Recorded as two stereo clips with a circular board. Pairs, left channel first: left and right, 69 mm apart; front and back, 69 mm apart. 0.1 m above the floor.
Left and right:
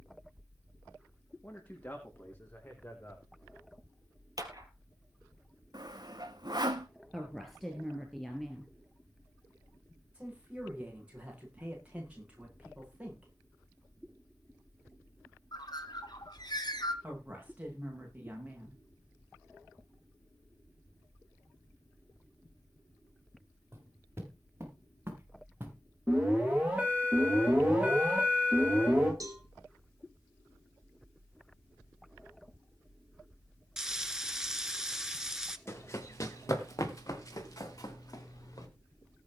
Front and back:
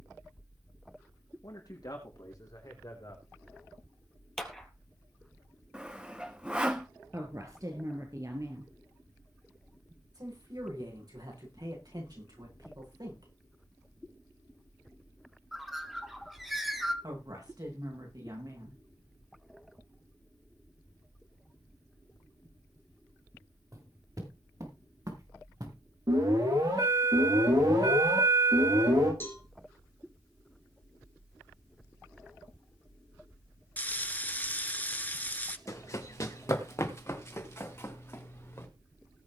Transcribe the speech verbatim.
One or two doubtful places I had dug up. Arrested, murmured the young man. It's infuriating to have to pay attention to what people think. Arrested, murmured the young man.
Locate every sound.
1.4 s a man speaking: 25° left, 5 m; by 3.2 s 30° left, 5.5 m
4.4 s a clap: 85° right, 2.5 m
5.7 s sawing: 105° right, 1.2 m
7.1 s a woman speaking: straight behind, 2.5 m
10.1 s a man speaking: 160° right, 8.5 m
15.5 s a bird: 90° left, 1.4 m
17.0 s a woman speaking: 155° right, 8 m
23.7 s footsteps: 145° right, 7 m; by 25.8 s 150° right, 6 m
26.1 s an alarm: 160° right, 9.5 m
29.2 s a cowbell: 60° right, 4.5 m
33.8 s frying: 20° right, 1.1 m
35.7 s running footsteps: 40° left, 2.5 m; by 38.7 s 55° left, 3.5 m